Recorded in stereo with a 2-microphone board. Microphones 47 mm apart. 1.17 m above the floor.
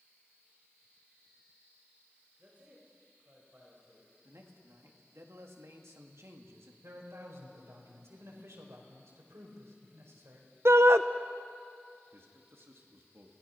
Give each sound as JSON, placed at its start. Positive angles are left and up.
{"t": 2.4, "sound": "a man speaking", "side_deg": -35, "distance_m": 4.0}
{"t": 4.2, "sound": "a man speaking", "side_deg": -80, "distance_m": 2.5}
{"t": 6.8, "sound": "a man speaking", "side_deg": -85, "distance_m": 5.0}
{"t": 10.7, "sound": "a shout", "side_deg": -65, "distance_m": 0.6}
{"t": 12.1, "sound": "a man speaking", "side_deg": -65, "distance_m": 2.5}